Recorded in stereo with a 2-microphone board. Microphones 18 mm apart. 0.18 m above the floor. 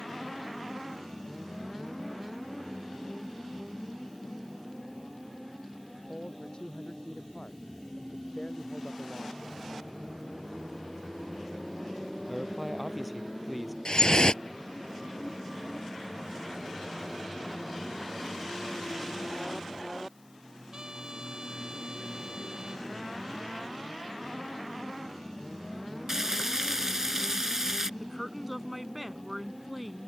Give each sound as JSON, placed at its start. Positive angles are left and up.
{"t": 5.9, "sound": "a man speaking", "side_deg": 60}
{"t": 12.3, "sound": "a man speaking", "side_deg": -15}
{"t": 13.8, "sound": "dripping", "side_deg": 65}
{"t": 20.7, "sound": "a trumpet", "side_deg": -60}
{"t": 26.1, "sound": "frying", "side_deg": -25}
{"t": 28.0, "sound": "a woman speaking", "side_deg": -10}